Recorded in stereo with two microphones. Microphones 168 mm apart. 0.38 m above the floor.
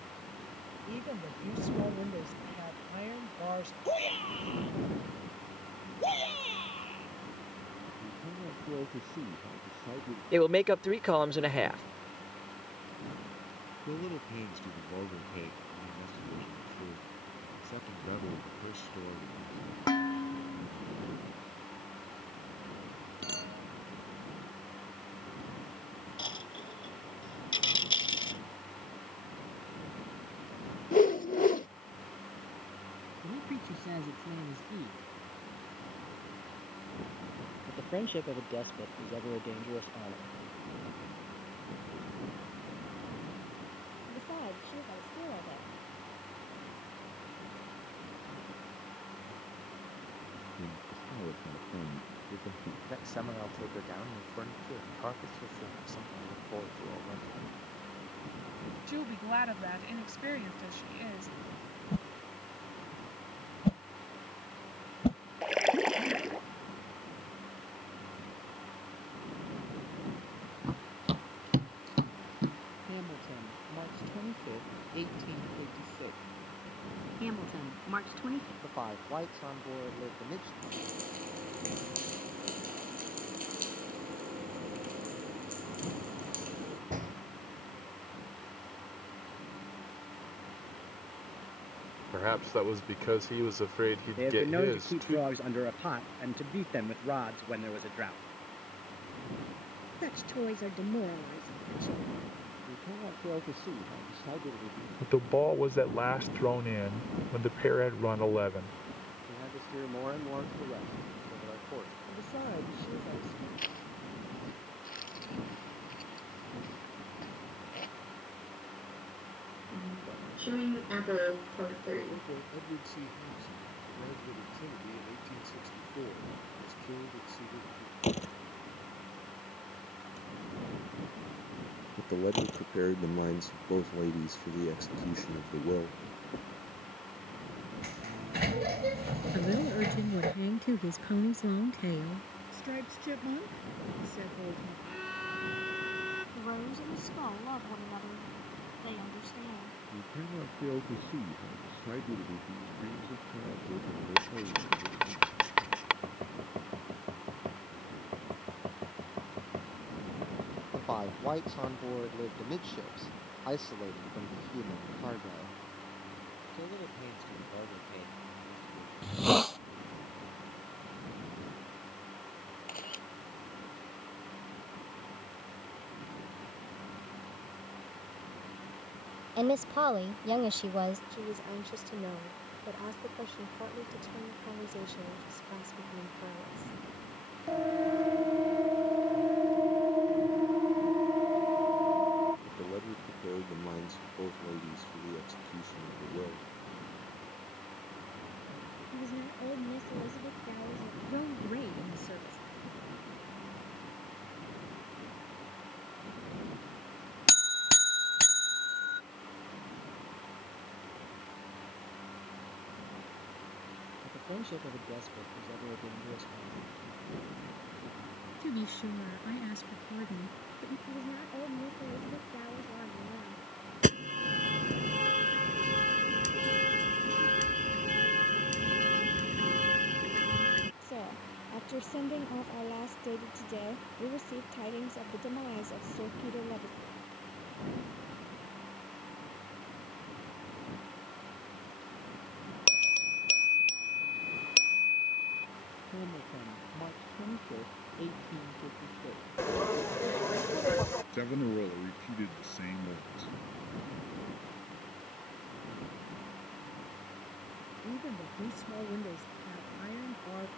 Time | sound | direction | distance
0.8 | a woman speaking | 45° right (ahead or behind) | ?
3.9 | a shout | 35° left (ahead or behind) | ?
8.0 | a man speaking | 20° right (ahead or behind) | ?
10.3 | a man speaking | 5° right (ahead or behind) | ?
13.9 | a man speaking | 40° left (ahead or behind) | ?
19.9 | dishes clattering | 25° left (ahead or behind) | ?
23.2 | a clink | 80° right | ?
26.2 | a dropped coin | 30° left (ahead or behind) | ?
30.9 | a whoosh | 50° left (ahead or behind) | ?
33.2 | a man speaking | 70° right (ahead or behind) | ?
37.7 | a man speaking | 10° left (ahead or behind) | ?
44.1 | a woman speaking | 45° left (ahead or behind) | ?
50.6 | a man speaking | 45° left (ahead or behind) | ?
52.9 | a man speaking | 5° left (ahead or behind) | ?
58.9 | a woman speaking | 65° right (ahead or behind) | ?
61.9 | a whoosh | 30° left (ahead or behind) | ?
65.4 | a splash | 5° right (ahead or behind) | ?
70.6 | running footsteps | 20° right (ahead or behind) | ?
72.9 | a woman speaking | 30° right (ahead or behind) | ?
77.2 | a woman speaking | 10° right (ahead or behind) | ?
78.6 | a man speaking | 5° right (ahead or behind) | ?
80.6 | dripping | 55° right (ahead or behind) | ?
86.9 | a door slam | 50° right (ahead or behind) | ?
92.1 | a man speaking | 20° right (ahead or behind) | ?
94.2 | a man speaking | 10° right (ahead or behind) | ?
100.0 | a woman speaking | 55° left (ahead or behind) | ?
102.7 | a man speaking | 35° right (ahead or behind) | ?
105.0 | a man speaking | 10° left (ahead or behind) | ?
109.3 | a man speaking | 15° right (ahead or behind) | ?
112.1 | a woman speaking | 60° left (ahead or behind) | ?
113.6 | a zipper | 55° left (ahead or behind) | ?
119.7 | chewing | 10° right (ahead or behind) | ?
122.1 | a man speaking | 70° left (ahead or behind) | ?
128.0 | a door slam | 40° left (ahead or behind) | ?
132.0 | a man speaking | 60° left (ahead or behind) | ?
135.0 | a thud | 70° left (ahead or behind) | ?
137.8 | a sliding door | 65° right (ahead or behind) | ?
139.3 | a woman speaking | 70° left (ahead or behind) | ?
142.5 | a woman speaking | 50° right (ahead or behind) | ?
144.8 | a violin | 5° right (ahead or behind) | ?
146.3 | a woman speaking | 30° left (ahead or behind) | ?
149.9 | a man speaking | 10° right (ahead or behind) | ?
154.2 | writing | 5° right (ahead or behind) | ?
156.0 | knocking | 45° right (ahead or behind) | ?
160.7 | a man speaking | centre (ahead or behind) | ?
166.5 | a man speaking | 85° left | ?
169.0 | a hiss | centre (ahead or behind) | ?
172.7 | a camera shutter | 55° left (ahead or behind) | ?
179.4 | a woman speaking | 30° right (ahead or behind) | ?
181.1 | a woman speaking | 30° right (ahead or behind) | ?
187.5 | a siren | 20° right (ahead or behind) | ?
192.4 | a man speaking | 20° left (ahead or behind) | ?
198.9 | a woman speaking | 80° left | ?
201.0 | a woman speaking | 55° left (ahead or behind) | ?
207.3 | a buzzer | 60° left (ahead or behind) | ?
214.0 | a man speaking | 35° right (ahead or behind) | ?
218.4 | a woman speaking | 75° left (ahead or behind) | ?
220.9 | a woman speaking | 20° left (ahead or behind) | ?
223.8 | an alarm | 45° right (ahead or behind) | ?
230.8 | a woman speaking | 35° left (ahead or behind) | ?
242.7 | a bell | 35° left (ahead or behind) | ?
245.9 | a woman speaking | 40° left (ahead or behind) | ?
249.4 | frying | 15° left (ahead or behind) | ?
251.1 | a man speaking | 75° left (ahead or behind) | ?
257.8 | a woman speaking | 20° left (ahead or behind) | ?